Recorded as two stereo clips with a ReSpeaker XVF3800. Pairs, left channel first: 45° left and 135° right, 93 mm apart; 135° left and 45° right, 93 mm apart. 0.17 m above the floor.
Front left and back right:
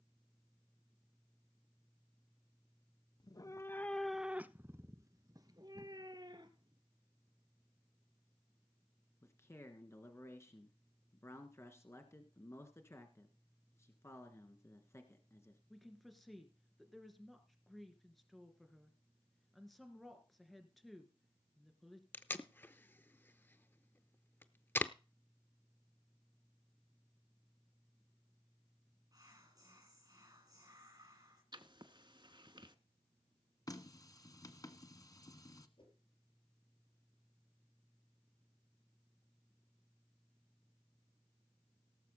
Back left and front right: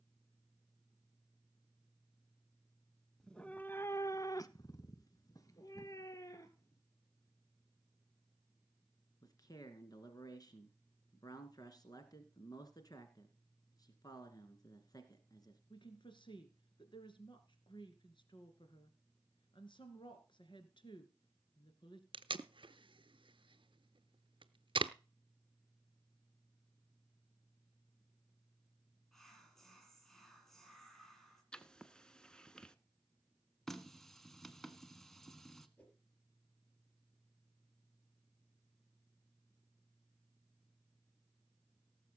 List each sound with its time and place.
3.2 s a cat meowing: 55° left, 0.6 m; by 6.8 s 170° right, 1.7 m
9.2 s a man speaking: 100° left, 1.9 m
15.7 s a woman speaking: 135° left, 2.5 m
22.1 s tape being pulled: 25° right, 0.7 m
29.1 s whispering: 140° right, 1.9 m
31.5 s writing: 145° right, 0.9 m
33.7 s a running tap: 50° left, 1.1 m
35.8 s a whoosh: 65° left, 4 m